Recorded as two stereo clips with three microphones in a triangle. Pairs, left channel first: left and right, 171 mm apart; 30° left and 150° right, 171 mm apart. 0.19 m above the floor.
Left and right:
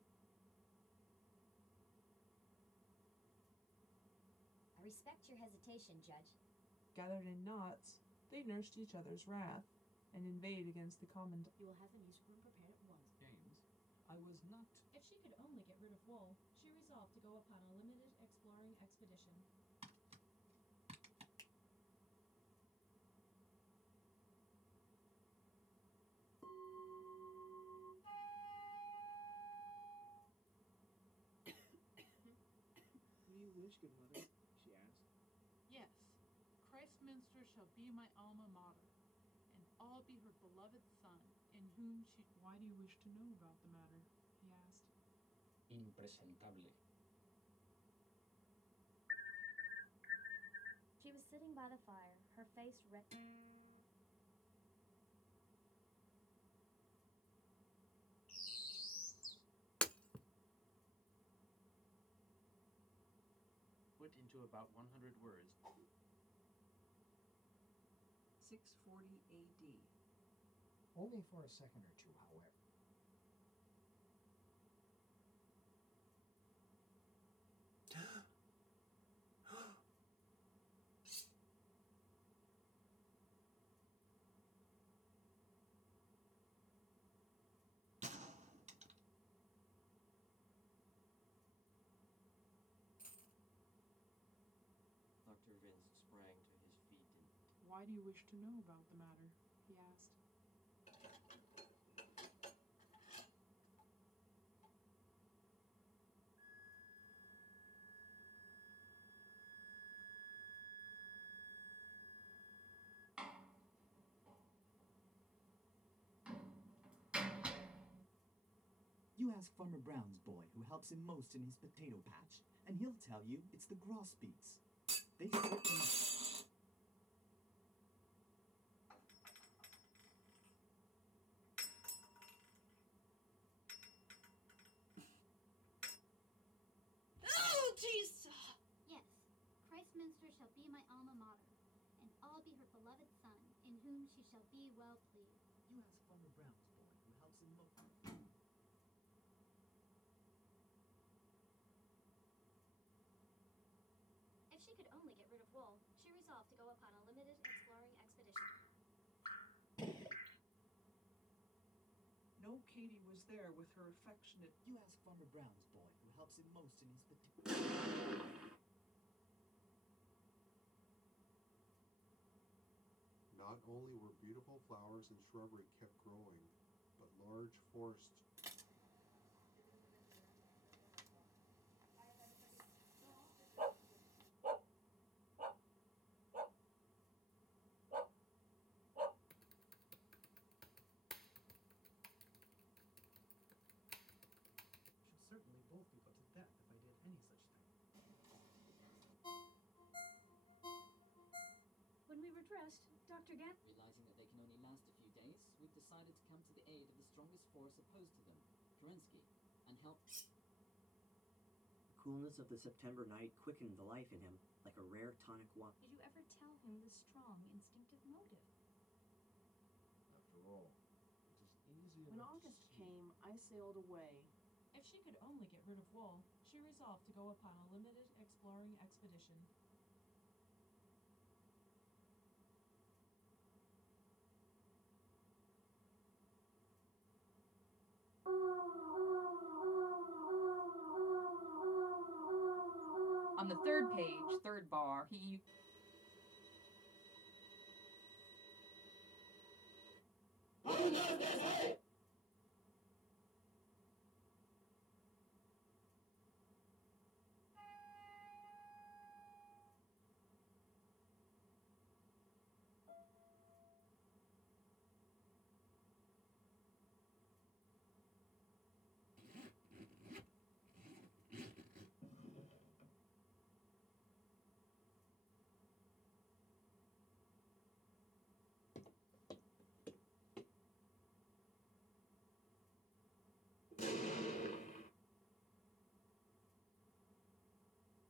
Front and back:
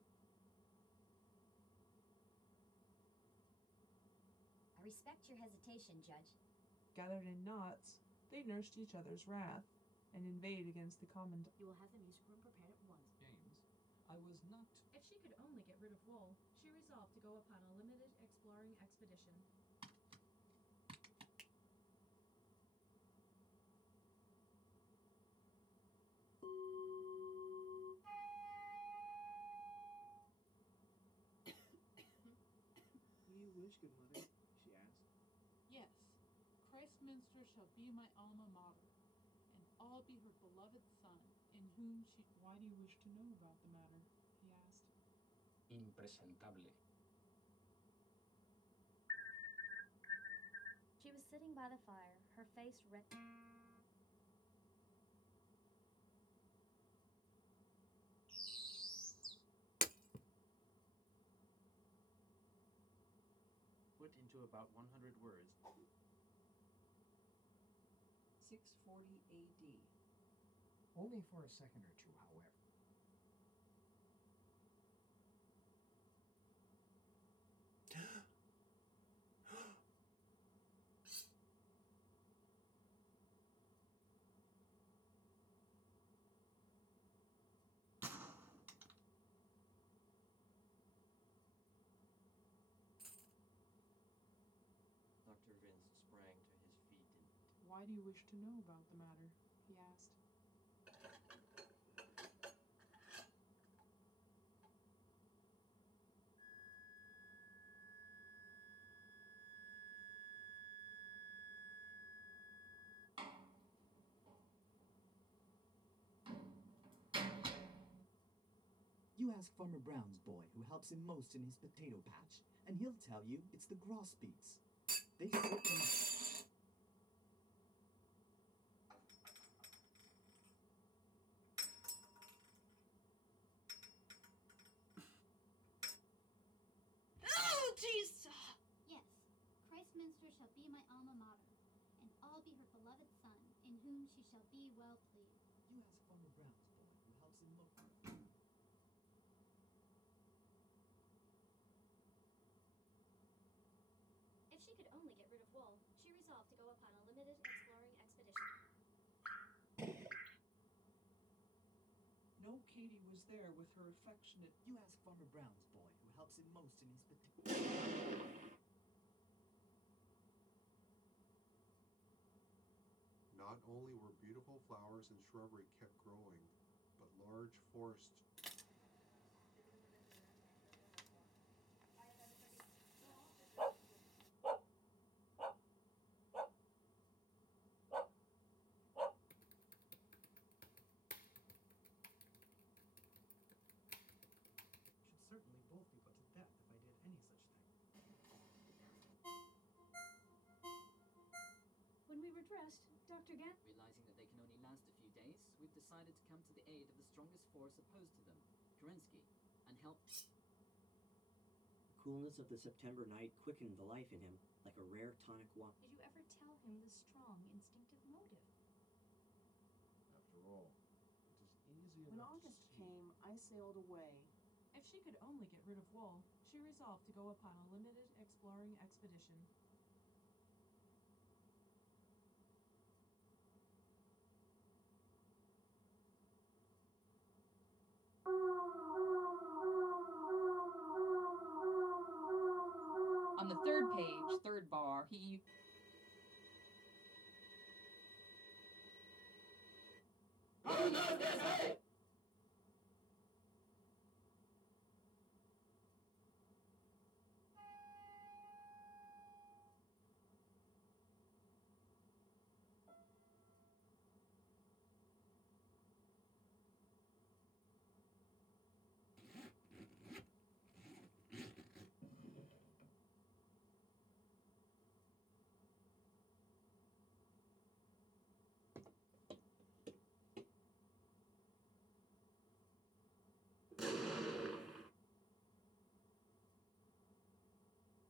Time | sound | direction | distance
4.8 | a woman speaking | 100° left | 1.6 m
7.0 | a woman speaking | 60° left | 1.1 m
11.6 | a woman speaking | 80° right | 2 m
13.2 | a man speaking | 45° left | 1.1 m
14.9 | a woman speaking | 120° left | 2 m
19.8 | tapping | 115° right | 1.6 m
21.4 | a finger snap | 125° left | 0.9 m
26.4 | a bell | 5° left | 1.4 m
28.0 | a flute | 115° left | 0.8 m
31.4 | a cough | 15° right | 2.0 m
33.3 | a man speaking | 50° right | 1.4 m
35.7 | a woman speaking | 10° left | 1.1 m
42.4 | a woman speaking | 175° right | 2.5 m
45.7 | a man speaking | 55° right | 1.8 m
49.1 | an alarm | 15° right | 0.8 m
51.0 | a woman speaking | 60° right | 1.1 m
53.1 | a guitar | 65° right | 2 m
58.3 | a bird | 115° left | 1.1 m
59.8 | breaking glass | 10° left | 0.7 m
64.0 | a man speaking | 165° left | 1.2 m
65.6 | a whoosh | 5° left | 1.5 m
68.4 | a woman speaking | 175° right | 2 m
71.0 | a man speaking | 95° left | 1.3 m
77.9 | a gasp | 140° right | 1.1 m
81.0 | cutlery clinking | 130° left | 1.1 m
88.0 | a gunshot | 75° right | 2.5 m
93.0 | a dropped coin | 120° left | 1.5 m
95.2 | a man speaking | 145° left | 1.6 m
97.6 | a woman speaking | 25° right | 1.2 m
100.9 | dishes clattering | 125° left | 1.6 m
106.4 | a flute | 160° right | 1.5 m
113.2 | a door slam | 170° right | 0.9 m
119.2 | a man speaking | 145° right | 1.0 m
124.9 | a clunk | 135° right | 0.5 m
128.9 | a doorbell | 170° left | 2.5 m
135.0 | a snare drum | 75° right | 2 m
137.2 | a shout | 70° right | 1.9 m
138.9 | a woman speaking | 15° right | 1.9 m
145.7 | a man speaking | straight behind | 2 m
147.8 | a door slam | 150° left | 1.1 m
154.5 | a woman speaking | 170° right | 2.0 m
157.4 | dripping | 130° left | 1.6 m
159.8 | a gunshot | 145° left | 1.5 m
162.4 | a woman speaking | 175° left | 2 m
164.6 | a man speaking | 85° right | 1.6 m
167.4 | an explosion | 175° right | 1.2 m
173.3 | a man speaking | 120° left | 1.1 m
178.4 | dishes clattering | 60° right | 0.7 m
183.6 | a dog barking | 60° right | 1.4 m
189.3 | typing on a keyboard | straight ahead | 0.7 m
195.0 | a man speaking | 45° right | 1.8 m
197.9 | whispering | 40° right | 1.1 m
199.2 | a ringtone | 95° left | 0.6 m
202.1 | a woman speaking | 25° right | 1.4 m
203.6 | a man speaking | 120° left | 1.8 m
210.1 | cutlery clinking | 95° right | 1.2 m
211.9 | a man speaking | 160° right | 2.0 m
215.8 | a woman speaking | 40° left | 1.1 m
220.1 | a man speaking | 65° left | 1.0 m
222.1 | a woman speaking | 15° right | 1.3 m
224.7 | a woman speaking | 80° left | 1.1 m
238.2 | an alarm | 80° right | 0.9 m
243.4 | a woman speaking | 160° right | 1.1 m
245.5 | a violin | 150° right | 1.0 m
250.6 | a shout | 110° left | 1.2 m
257.6 | a flute | 165° right | 0.7 m
262.9 | a piano | 50° right | 2 m
269.2 | a zipper | 60° right | 1.2 m
272.0 | a drawer | 50° left | 0.6 m
278.8 | footsteps | 135° left | 0.5 m
283.7 | an explosion | 125° left | 1.0 m